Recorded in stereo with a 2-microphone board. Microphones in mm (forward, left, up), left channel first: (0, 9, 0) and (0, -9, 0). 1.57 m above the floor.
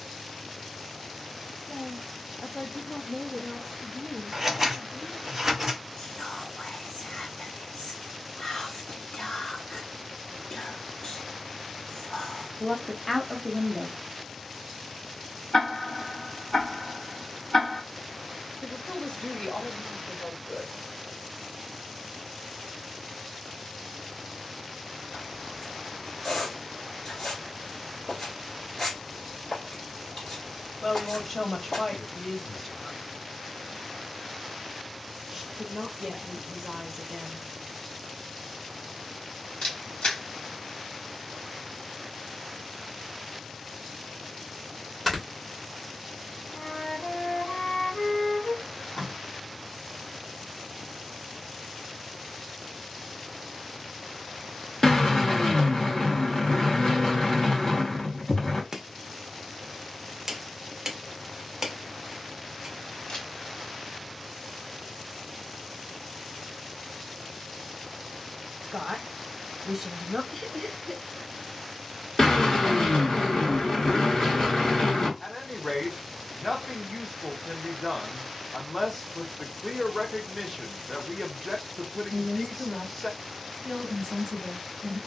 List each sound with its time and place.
1.6 s a woman speaking: 35° left (ahead or behind), 0.6 m; by 5.3 s 30° left (ahead or behind), 1.7 m
4.3 s scissors: 20° right (ahead or behind), 1.8 m
6.0 s whispering: 80° left, 0.8 m
12.6 s a woman speaking: 15° left (ahead or behind), 0.6 m
15.5 s ticking: 65° left (ahead or behind), 1.3 m
18.6 s a woman speaking: 50° left (ahead or behind), 1.6 m
25.1 s a squeak: 30° left (ahead or behind), 1.8 m
30.8 s a woman speaking: 20° left (ahead or behind), 0.7 m
35.3 s a woman speaking: 15° right (ahead or behind), 0.9 m
39.6 s a camera shutter: 75° left (ahead or behind), 1.3 m
45.1 s snoring: 10° left (ahead or behind), 1.3 m
46.5 s a flute: 30° left (ahead or behind), 0.6 m
48.6 s tape being pulled: 20° left (ahead or behind), 1.3 m
54.8 s a drill: 50° left (ahead or behind), 1.0 m
58.7 s chopping: 20° right (ahead or behind), 0.6 m
63.1 s a camera shutter: 75° left (ahead or behind), 0.9 m
68.6 s a woman speaking: 25° right (ahead or behind), 0.7 m
70.3 s laughter: 25° left (ahead or behind), 0.7 m
72.2 s a drill: 45° left (ahead or behind), 1.5 m
75.2 s a man speaking: 10° left (ahead or behind), 1.0 m
82.1 s a woman speaking: 40° left (ahead or behind), 2.0 m